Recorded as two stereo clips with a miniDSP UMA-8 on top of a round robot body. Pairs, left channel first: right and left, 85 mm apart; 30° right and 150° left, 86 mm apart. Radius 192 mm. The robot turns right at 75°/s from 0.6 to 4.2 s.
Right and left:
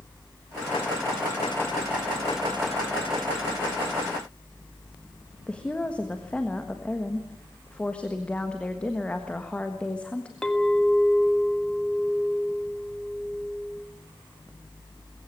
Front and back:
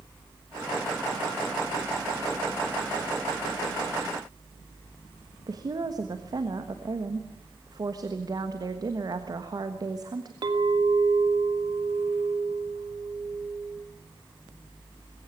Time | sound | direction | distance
5.5 | a woman speaking | 165° right | 1.5 m
10.4 | a clink | 170° right | 1.7 m